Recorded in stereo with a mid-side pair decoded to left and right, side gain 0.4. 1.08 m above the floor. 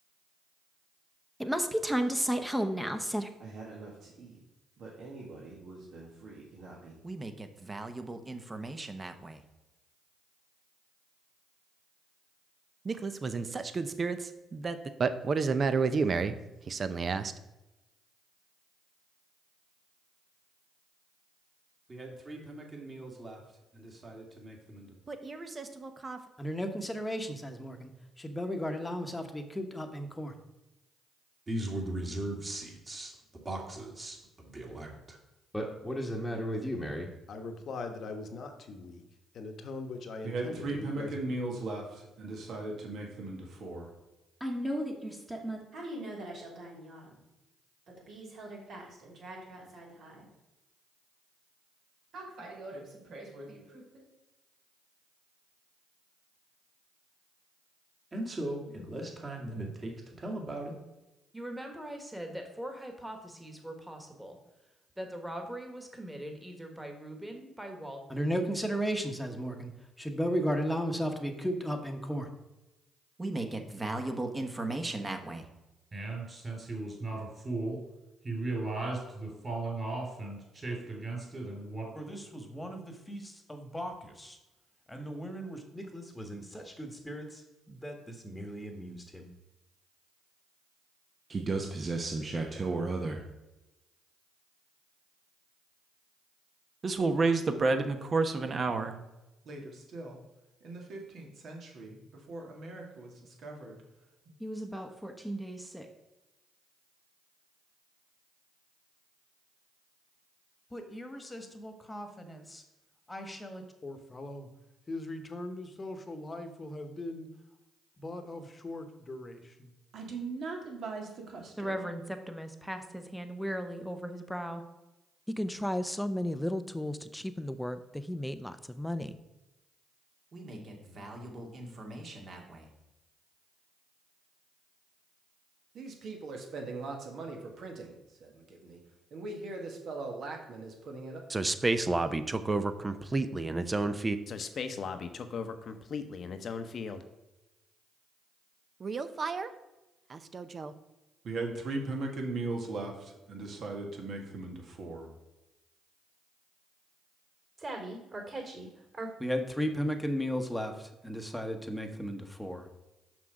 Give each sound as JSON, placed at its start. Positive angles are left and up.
{"t": 1.4, "sound": "a woman speaking", "azimuth_deg": 0, "distance_m": 0.8}
{"t": 3.4, "sound": "a man speaking", "azimuth_deg": -70, "distance_m": 1.8}
{"t": 7.0, "sound": "a man speaking", "azimuth_deg": -20, "distance_m": 1.0}
{"t": 12.8, "sound": "a man speaking", "azimuth_deg": -35, "distance_m": 0.7}
{"t": 15.0, "sound": "a man speaking", "azimuth_deg": -45, "distance_m": 0.7}
{"t": 21.9, "sound": "a man speaking", "azimuth_deg": -30, "distance_m": 2.5}
{"t": 25.1, "sound": "a woman speaking", "azimuth_deg": -30, "distance_m": 1.1}
{"t": 26.4, "sound": "a man speaking", "azimuth_deg": 15, "distance_m": 1.1}
{"t": 31.5, "sound": "a man speaking", "azimuth_deg": -30, "distance_m": 2.5}
{"t": 35.5, "sound": "a man speaking", "azimuth_deg": 10, "distance_m": 1.2}
{"t": 37.3, "sound": "a man speaking", "azimuth_deg": 65, "distance_m": 1.1}
{"t": 40.2, "sound": "a man speaking", "azimuth_deg": -65, "distance_m": 1.9}
{"t": 44.4, "sound": "a woman speaking", "azimuth_deg": -10, "distance_m": 1.4}
{"t": 45.7, "sound": "a woman speaking", "azimuth_deg": -65, "distance_m": 3.5}
{"t": 52.1, "sound": "a woman speaking", "azimuth_deg": -70, "distance_m": 4.5}
{"t": 58.1, "sound": "a man speaking", "azimuth_deg": -25, "distance_m": 2.0}
{"t": 61.3, "sound": "a woman speaking", "azimuth_deg": -5, "distance_m": 1.6}
{"t": 68.1, "sound": "a man speaking", "azimuth_deg": 5, "distance_m": 1.2}
{"t": 73.2, "sound": "a man speaking", "azimuth_deg": -20, "distance_m": 1.2}
{"t": 75.9, "sound": "a man speaking", "azimuth_deg": -25, "distance_m": 4.0}
{"t": 82.0, "sound": "a man speaking", "azimuth_deg": 15, "distance_m": 1.4}
{"t": 85.7, "sound": "a man speaking", "azimuth_deg": 5, "distance_m": 1.3}
{"t": 91.3, "sound": "a man speaking", "azimuth_deg": -30, "distance_m": 1.0}
{"t": 96.8, "sound": "a man speaking", "azimuth_deg": -40, "distance_m": 1.0}
{"t": 99.5, "sound": "a woman speaking", "azimuth_deg": -65, "distance_m": 2.0}
{"t": 104.4, "sound": "a woman speaking", "azimuth_deg": 0, "distance_m": 0.9}
{"t": 110.7, "sound": "a woman speaking", "azimuth_deg": 15, "distance_m": 1.4}
{"t": 113.8, "sound": "a man speaking", "azimuth_deg": 35, "distance_m": 1.1}
{"t": 119.9, "sound": "a woman speaking", "azimuth_deg": -60, "distance_m": 1.9}
{"t": 121.6, "sound": "a woman speaking", "azimuth_deg": 0, "distance_m": 1.0}
{"t": 125.3, "sound": "a woman speaking", "azimuth_deg": 10, "distance_m": 0.6}
{"t": 130.3, "sound": "a man speaking", "azimuth_deg": -50, "distance_m": 2.0}
{"t": 135.8, "sound": "a man speaking", "azimuth_deg": -65, "distance_m": 1.8}
{"t": 141.3, "sound": "a man speaking", "azimuth_deg": -20, "distance_m": 0.7}
{"t": 144.3, "sound": "a man speaking", "azimuth_deg": 55, "distance_m": 0.8}
{"t": 148.8, "sound": "a woman speaking", "azimuth_deg": -40, "distance_m": 0.7}
{"t": 151.2, "sound": "a man speaking", "azimuth_deg": -60, "distance_m": 1.8}
{"t": 157.6, "sound": "a woman speaking", "azimuth_deg": -40, "distance_m": 3.5}
{"t": 159.2, "sound": "a man speaking", "azimuth_deg": 5, "distance_m": 1.1}